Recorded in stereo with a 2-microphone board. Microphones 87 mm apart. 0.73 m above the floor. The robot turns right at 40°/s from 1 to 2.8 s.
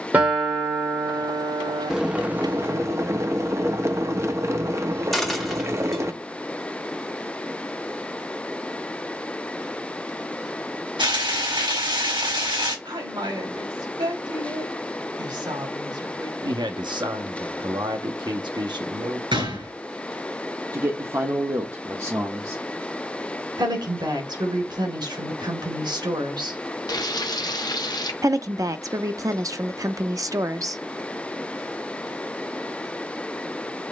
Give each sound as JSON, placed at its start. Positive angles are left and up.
{"t": 0.1, "sound": "a guitar", "azimuth_deg": -160, "distance_m": 2.5}
{"t": 1.9, "sound": "boiling", "azimuth_deg": -170, "distance_m": 0.8}
{"t": 5.1, "sound": "a dropped coin", "side_deg": 5, "distance_m": 1.9}
{"t": 11.0, "sound": "frying", "side_deg": -80, "distance_m": 5.5}
{"t": 12.8, "sound": "a woman speaking", "side_deg": -70, "distance_m": 3.0}
{"t": 16.4, "sound": "a man speaking", "side_deg": -60, "distance_m": 0.8}
{"t": 19.3, "sound": "a gunshot", "side_deg": -75, "distance_m": 5.5}
{"t": 20.7, "sound": "a man speaking", "side_deg": -40, "distance_m": 1.2}
{"t": 23.6, "sound": "a woman speaking", "side_deg": -65, "distance_m": 3.5}
{"t": 26.9, "sound": "frying", "side_deg": 55, "distance_m": 1.0}
{"t": 28.2, "sound": "a woman speaking", "side_deg": -40, "distance_m": 0.6}